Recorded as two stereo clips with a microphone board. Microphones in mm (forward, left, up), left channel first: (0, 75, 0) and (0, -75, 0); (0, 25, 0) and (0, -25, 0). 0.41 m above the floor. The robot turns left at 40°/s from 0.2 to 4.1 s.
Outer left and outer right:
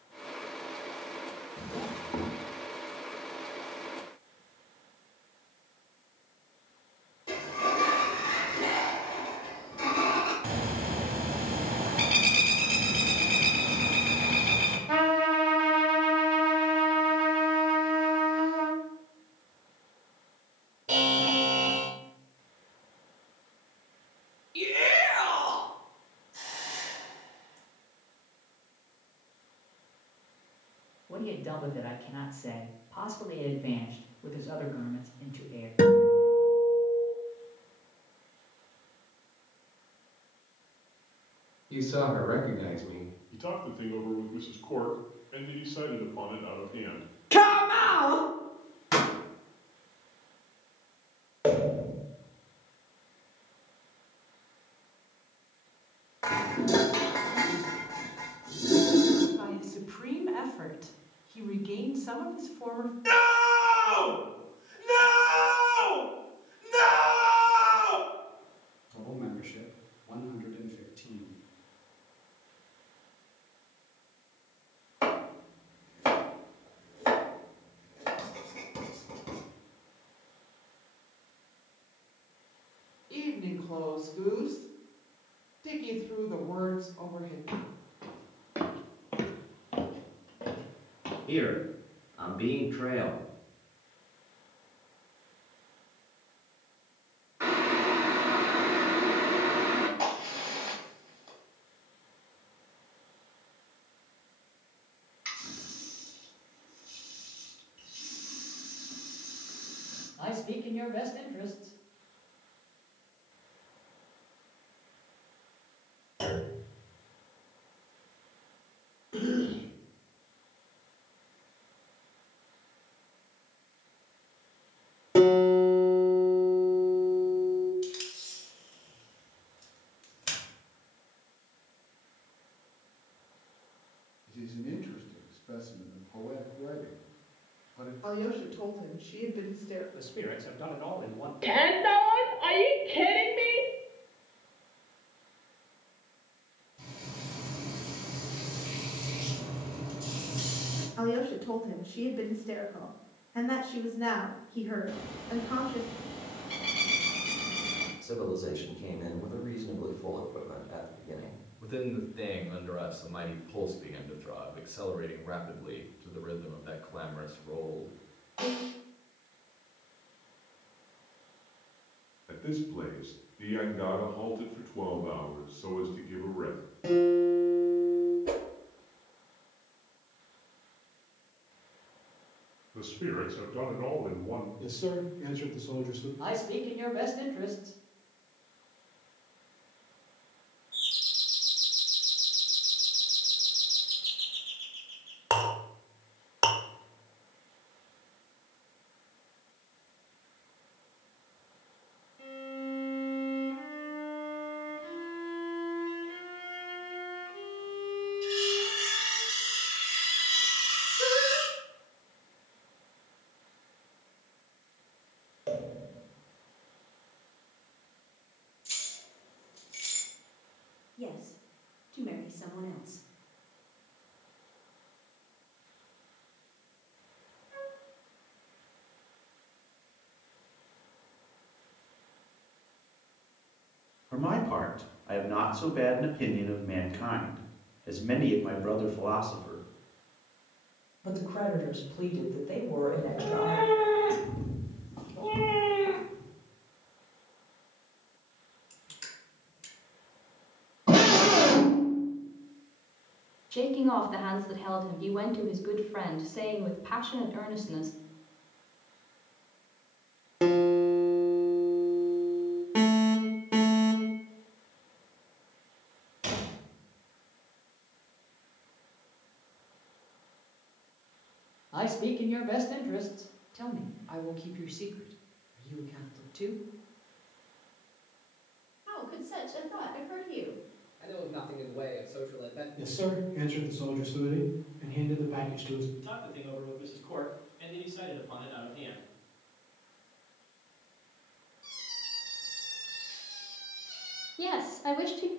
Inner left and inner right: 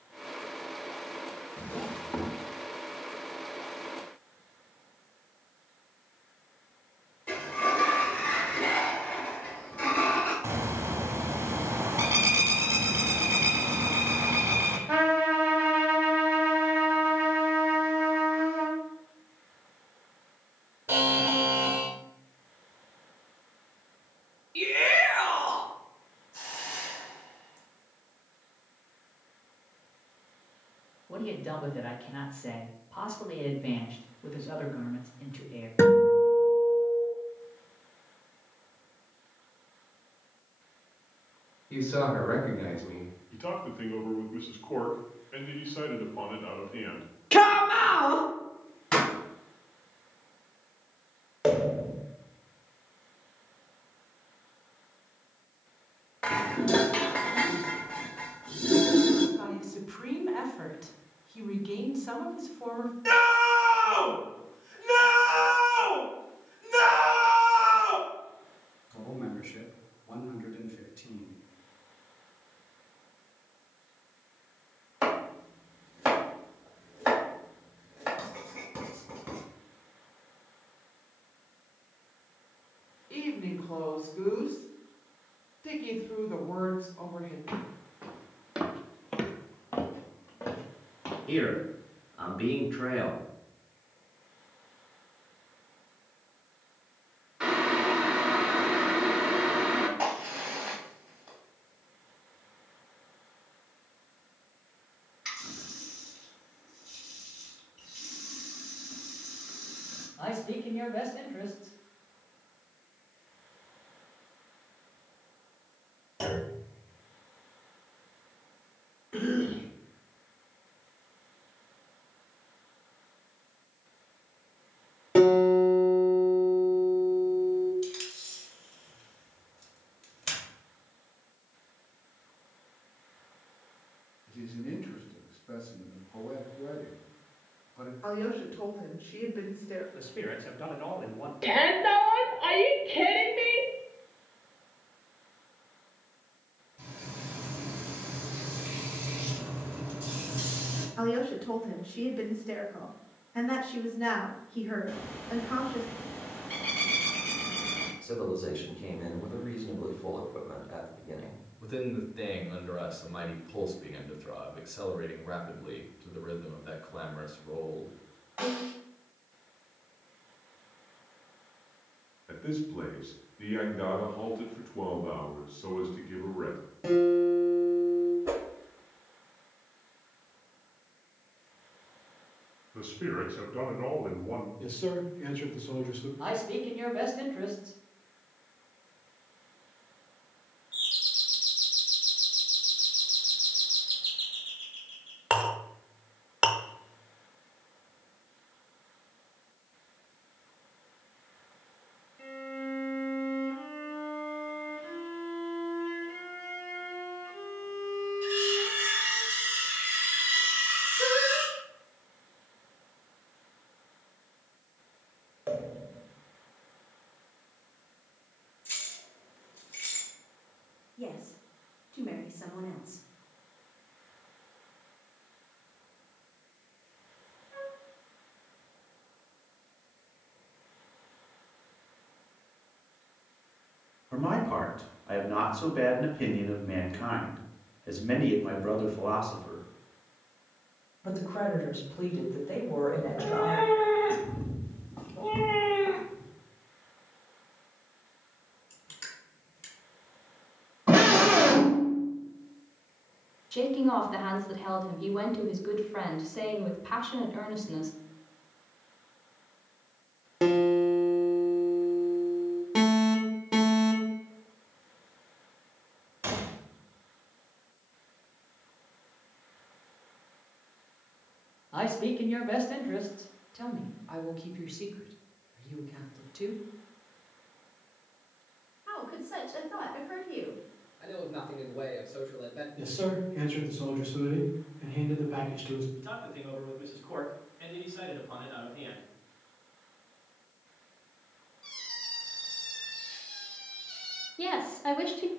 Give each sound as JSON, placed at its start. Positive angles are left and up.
{"t": 1.6, "sound": "a drawer", "azimuth_deg": 90, "distance_m": 0.6}
{"t": 7.3, "sound": "a sliding door", "side_deg": 35, "distance_m": 1.1}
{"t": 10.4, "sound": "a bird", "side_deg": -80, "distance_m": 0.7}
{"t": 14.9, "sound": "a trumpet", "side_deg": -35, "distance_m": 2.0}
{"t": 20.9, "sound": "a buzzer", "side_deg": -55, "distance_m": 0.6}
{"t": 24.6, "sound": "a shout", "side_deg": 35, "distance_m": 1.0}
{"t": 26.3, "sound": "a hiss", "side_deg": 50, "distance_m": 2.5}
{"t": 31.1, "sound": "a man speaking", "side_deg": 20, "distance_m": 1.0}
{"t": 35.8, "sound": "a guitar", "side_deg": 65, "distance_m": 1.1}
{"t": 41.7, "sound": "a man speaking", "side_deg": 40, "distance_m": 1.6}
{"t": 43.3, "sound": "a man speaking", "side_deg": 35, "distance_m": 1.0}
{"t": 47.3, "sound": "a shout", "side_deg": 15, "distance_m": 0.8}
{"t": 48.9, "sound": "a pop", "side_deg": 25, "distance_m": 1.4}
{"t": 51.4, "sound": "a pop", "side_deg": -10, "distance_m": 0.7}
{"t": 56.2, "sound": "dishes clattering", "side_deg": 25, "distance_m": 0.5}
{"t": 59.4, "sound": "a woman speaking", "side_deg": 0, "distance_m": 1.0}
{"t": 63.0, "sound": "a scream", "side_deg": -5, "distance_m": 2.0}
{"t": 68.9, "sound": "a man speaking", "side_deg": 45, "distance_m": 2.5}
{"t": 75.0, "sound": "chopping", "side_deg": -20, "distance_m": 2.5}
{"t": 78.2, "sound": "writing", "side_deg": -40, "distance_m": 2.5}
{"t": 83.1, "sound": "a woman speaking", "side_deg": 35, "distance_m": 1.1}
{"t": 87.5, "sound": "footsteps", "side_deg": -35, "distance_m": 1.6}
{"t": 91.3, "sound": "a man speaking", "side_deg": 15, "distance_m": 1.5}
{"t": 97.4, "sound": "boiling", "side_deg": -15, "distance_m": 0.7}
{"t": 100.0, "sound": "a crack", "side_deg": -35, "distance_m": 2.5}
{"t": 105.2, "sound": "a running tap", "side_deg": -10, "distance_m": 2.0}
{"t": 110.2, "sound": "a man speaking", "side_deg": 60, "distance_m": 2.0}
{"t": 116.2, "sound": "a clunk", "side_deg": 5, "distance_m": 1.5}
{"t": 119.1, "sound": "a cough", "side_deg": 30, "distance_m": 1.2}
{"t": 125.2, "sound": "a guitar", "side_deg": 20, "distance_m": 1.5}
{"t": 127.8, "sound": "tape being pulled", "side_deg": 5, "distance_m": 1.6}
{"t": 134.3, "sound": "a man speaking", "side_deg": 30, "distance_m": 1.8}
{"t": 138.0, "sound": "a woman speaking", "side_deg": 50, "distance_m": 1.4}
{"t": 139.9, "sound": "a man speaking", "side_deg": 30, "distance_m": 0.8}
{"t": 141.4, "sound": "a shout", "side_deg": -5, "distance_m": 0.8}
{"t": 146.8, "sound": "frying", "side_deg": -30, "distance_m": 2.0}
{"t": 151.0, "sound": "a woman speaking", "side_deg": 15, "distance_m": 1.1}
{"t": 154.9, "sound": "a bird", "side_deg": 40, "distance_m": 1.4}
{"t": 158.0, "sound": "a man speaking", "side_deg": 25, "distance_m": 1.3}
{"t": 161.6, "sound": "a man speaking", "side_deg": 10, "distance_m": 1.2}
{"t": 168.4, "sound": "a snare drum", "side_deg": -30, "distance_m": 2.5}
{"t": 172.3, "sound": "a man speaking", "side_deg": 15, "distance_m": 1.1}
{"t": 176.8, "sound": "a guitar", "side_deg": -5, "distance_m": 1.9}
{"t": 178.2, "sound": "a whoosh", "side_deg": -70, "distance_m": 0.7}
{"t": 182.7, "sound": "a man speaking", "side_deg": -35, "distance_m": 1.5}
{"t": 184.6, "sound": "a man speaking", "side_deg": 25, "distance_m": 1.0}
{"t": 186.2, "sound": "a man speaking", "side_deg": -25, "distance_m": 1.0}
{"t": 190.7, "sound": "a doorbell", "side_deg": -20, "distance_m": 1.5}
{"t": 195.3, "sound": "a clink", "side_deg": -20, "distance_m": 0.5}
{"t": 202.2, "sound": "a violin", "side_deg": 35, "distance_m": 1.9}
{"t": 208.2, "sound": "cutlery clinking", "side_deg": -40, "distance_m": 1.2}
{"t": 211.0, "sound": "singing", "side_deg": 45, "distance_m": 2.0}
{"t": 215.5, "sound": "a pop", "side_deg": -50, "distance_m": 0.5}
{"t": 218.7, "sound": "keys jangling", "side_deg": 40, "distance_m": 0.7}
{"t": 221.0, "sound": "a woman speaking", "side_deg": 55, "distance_m": 1.5}
{"t": 227.5, "sound": "a flute", "side_deg": 60, "distance_m": 2.5}
{"t": 234.1, "sound": "a man speaking", "side_deg": 5, "distance_m": 1.4}
{"t": 241.0, "sound": "a woman speaking", "side_deg": 65, "distance_m": 1.7}
{"t": 243.0, "sound": "a cat meowing", "side_deg": 35, "distance_m": 0.8}
{"t": 248.7, "sound": "crushing", "side_deg": 55, "distance_m": 2.5}
{"t": 250.9, "sound": "a scream", "side_deg": -30, "distance_m": 2.0}
{"t": 253.5, "sound": "a woman speaking", "side_deg": 5, "distance_m": 1.1}
{"t": 260.4, "sound": "a guitar", "side_deg": -5, "distance_m": 0.5}
{"t": 262.8, "sound": "an alarm", "side_deg": -10, "distance_m": 0.9}
{"t": 266.2, "sound": "a gunshot", "side_deg": -55, "distance_m": 0.5}
{"t": 271.7, "sound": "a man speaking", "side_deg": 25, "distance_m": 0.8}
{"t": 273.5, "sound": "a woman speaking", "side_deg": -5, "distance_m": 0.9}
{"t": 278.9, "sound": "a woman speaking", "side_deg": 50, "distance_m": 1.9}
{"t": 281.0, "sound": "a man speaking", "side_deg": 20, "distance_m": 1.2}
{"t": 282.8, "sound": "a man speaking", "side_deg": -20, "distance_m": 1.7}
{"t": 285.9, "sound": "a man speaking", "side_deg": -40, "distance_m": 2.5}
{"t": 291.6, "sound": "a squeak", "side_deg": 20, "distance_m": 1.2}
{"t": 294.4, "sound": "a woman speaking", "side_deg": 25, "distance_m": 0.8}